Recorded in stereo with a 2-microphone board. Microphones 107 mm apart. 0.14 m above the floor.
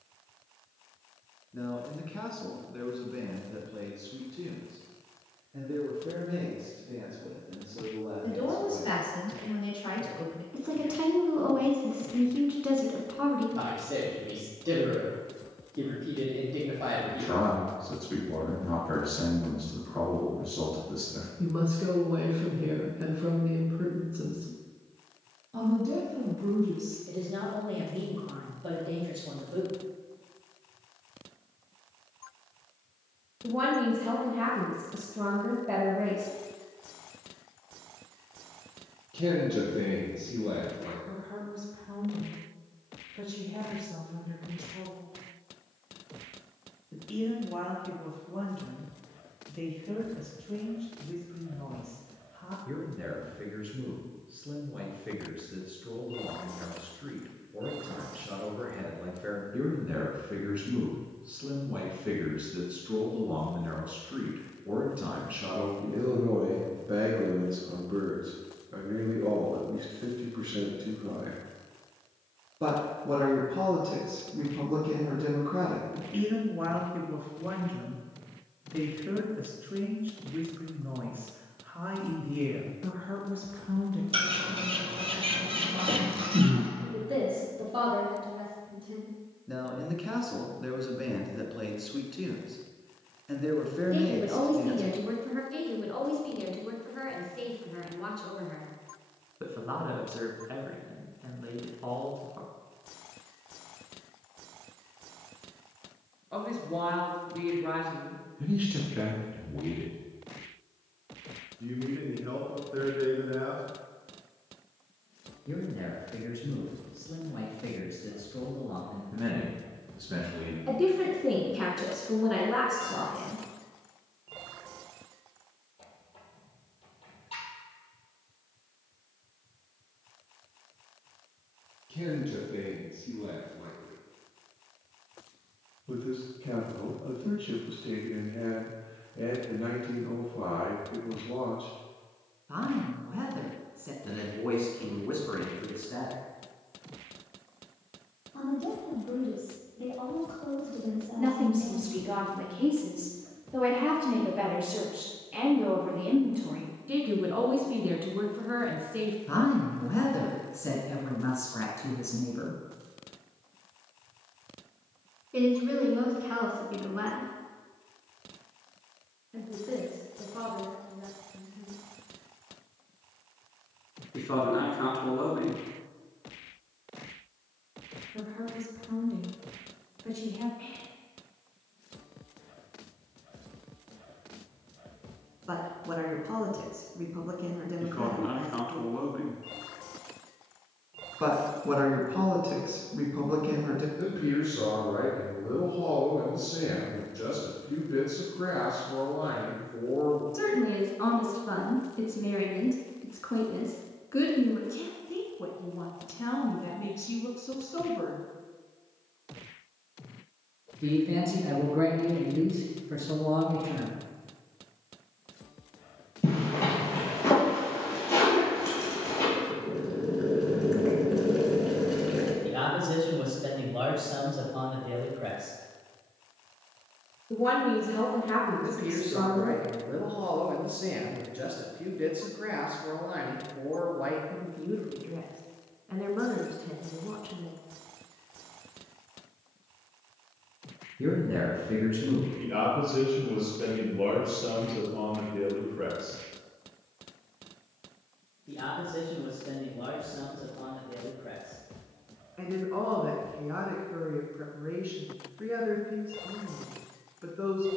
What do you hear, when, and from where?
1.5 s a man speaking: 25° left (ahead or behind), 1.2 m; by 9.0 s 65° right (ahead or behind), 3.5 m
8.2 s a woman speaking: 50° left (ahead or behind), 2.5 m
10.5 s a woman speaking: 15° right (ahead or behind), 1.2 m
13.6 s a man speaking: 30° right (ahead or behind), 3 m
17.1 s a man speaking: 5° left (ahead or behind), 3 m
21.4 s a woman speaking: 15° right (ahead or behind), 1.1 m
25.5 s a woman speaking: 35° right (ahead or behind), 2.5 m
27.1 s a woman speaking: 50° right (ahead or behind), 3 m
33.4 s a woman speaking: 15° right (ahead or behind), 1.9 m
39.1 s a man speaking: 45° right (ahead or behind), 2.5 m
41.1 s a woman speaking: 45° right (ahead or behind), 1.9 m
46.9 s a man speaking: 5° left (ahead or behind), 2.5 m
52.6 s a man speaking: 10° right (ahead or behind), 1.8 m
59.5 s a man speaking: 15° right (ahead or behind), 1.7 m
65.8 s a man speaking: 45° right (ahead or behind), 2 m
72.6 s a woman speaking: 40° right (ahead or behind), 2 m
75.9 s a man speaking: 20° right (ahead or behind), 1.3 m
82.8 s a woman speaking: 20° right (ahead or behind), 1.6 m
84.1 s a bird: 60° right (ahead or behind), 0.9 m
86.8 s a woman speaking: 55° right (ahead or behind), 2.5 m
89.5 s a man speaking: centre (ahead or behind), 1.1 m
93.9 s a woman speaking: 25° right (ahead or behind), 1.6 m
95.5 s a woman speaking: 5° left (ahead or behind), 1.6 m
99.4 s a man speaking: 20° right (ahead or behind), 1.1 m
106.3 s a woman speaking: 5° right (ahead or behind), 2 m
108.4 s a man speaking: 15° right (ahead or behind), 1.4 m
111.6 s a man speaking: 30° right (ahead or behind), 1.3 m
115.5 s a man speaking: 25° left (ahead or behind), 1.9 m
119.1 s a man speaking: 35° right (ahead or behind), 1.6 m
120.7 s a woman speaking: 5° right (ahead or behind), 1.2 m
125.8 s a squeak: 60° left (ahead or behind), 2.5 m
131.9 s a man speaking: 60° left (ahead or behind), 3 m
135.9 s a man speaking: 55° left (ahead or behind), 3 m
142.5 s a woman speaking: 20° right (ahead or behind), 1.1 m
144.0 s a man speaking: 20° left (ahead or behind), 1.5 m
148.3 s a woman speaking: 45° left (ahead or behind), 3 m
151.2 s a woman speaking: 15° right (ahead or behind), 2.5 m
156.9 s a woman speaking: 20° right (ahead or behind), 1.2 m
159.3 s a woman speaking: 25° left (ahead or behind), 1.6 m
165.3 s a woman speaking: 15° right (ahead or behind), 1.4 m
169.3 s a woman speaking: 10° right (ahead or behind), 1.3 m
174.1 s a man speaking: 30° left (ahead or behind), 1.4 m
178.1 s a woman speaking: 30° right (ahead or behind), 2 m
180.6 s whispering: 10° left (ahead or behind), 1.2 m
185.5 s a woman speaking: 25° right (ahead or behind), 1.1 m
187.8 s a man speaking: 15° left (ahead or behind), 1.2 m
191.2 s a woman speaking: 15° right (ahead or behind), 1.2 m
194.0 s a man speaking: 30° left (ahead or behind), 1.9 m
200.3 s a woman speaking: 25° left (ahead or behind), 1.3 m
204.7 s a woman speaking: 25° left (ahead or behind), 1.3 m
210.8 s a man speaking: 30° right (ahead or behind), 1.5 m
216.2 s a zipper: 25° left (ahead or behind), 2.5 m
219.5 s boiling: 5° right (ahead or behind), 1.3 m
222.4 s a man speaking: 45° right (ahead or behind), 2.5 m
227.3 s a woman speaking: 25° left (ahead or behind), 3 m
228.6 s a man speaking: 15° right (ahead or behind), 1.8 m
234.3 s a woman speaking: 15° right (ahead or behind), 1.1 m
241.0 s a man speaking: 20° right (ahead or behind), 1.7 m
242.4 s a man speaking: 10° right (ahead or behind), 2.5 m
248.5 s a man speaking: 20° left (ahead or behind), 2.5 m
252.4 s a woman speaking: 15° right (ahead or behind), 1.5 m